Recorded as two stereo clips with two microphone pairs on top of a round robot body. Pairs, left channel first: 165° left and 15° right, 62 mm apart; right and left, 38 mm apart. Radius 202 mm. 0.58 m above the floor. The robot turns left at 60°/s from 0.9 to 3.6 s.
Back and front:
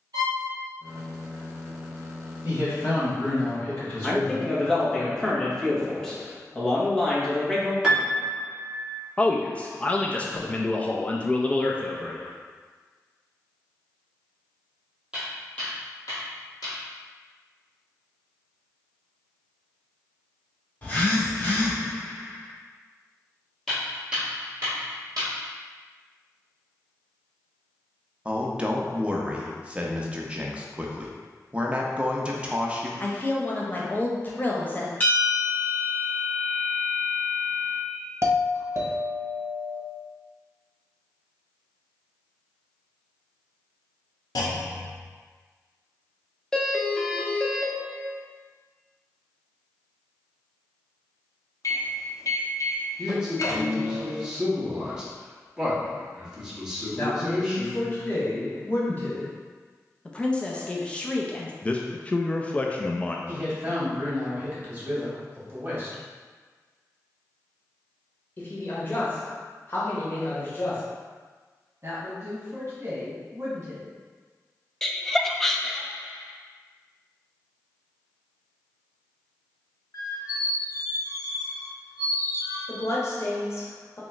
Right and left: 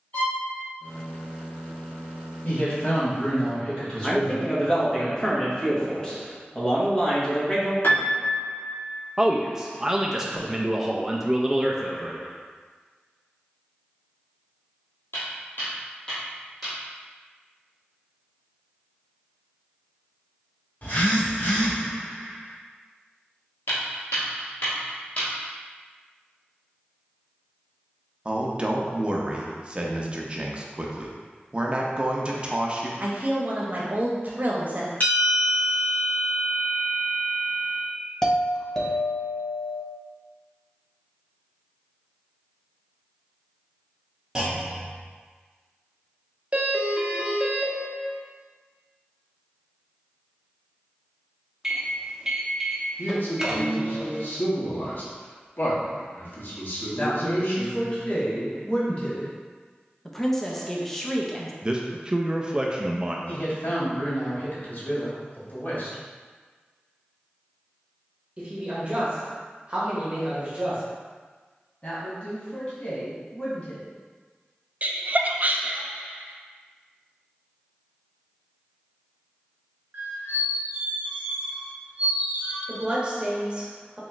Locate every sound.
0.1 s a violin: 35° right, 0.6 m
2.4 s a man speaking: 70° right, 1.8 m; by 5.0 s 140° right, 1.8 m
4.0 s a man speaking: 130° right, 1.4 m
7.8 s a piano: 90° right, 1.5 m
9.2 s a man speaking: 170° left, 0.6 m
15.1 s footsteps: 85° right, 1.2 m; by 16.8 s straight behind, 2.0 m
20.8 s a phone buzzing: 130° right, 1.2 m
23.7 s footsteps: 110° right, 0.9 m; by 25.3 s 30° right, 0.9 m
28.2 s a man speaking: 50° left, 0.8 m
33.0 s a woman speaking: 120° left, 1.1 m
35.0 s a bell: 130° right, 1.3 m
38.2 s a doorbell: 30° right, 1.3 m
44.4 s a clunk: 165° left, 0.9 m
46.5 s a doorbell: 105° left, 1.0 m
51.6 s a microwave: 175° left, 1.1 m
53.0 s a man speaking: 95° right, 1.5 m
57.0 s a man speaking: 140° right, 1.7 m
60.0 s a woman speaking: 150° right, 0.8 m
61.6 s a man speaking: 150° left, 0.6 m
63.3 s a man speaking: 70° right, 1.7 m
68.4 s a man speaking: 140° left, 1.3 m
71.8 s a man speaking: 45° right, 1.4 m
74.8 s laughter: 95° left, 0.6 m
79.9 s a squeak: 135° left, 0.9 m
82.7 s a woman speaking: 155° left, 1.4 m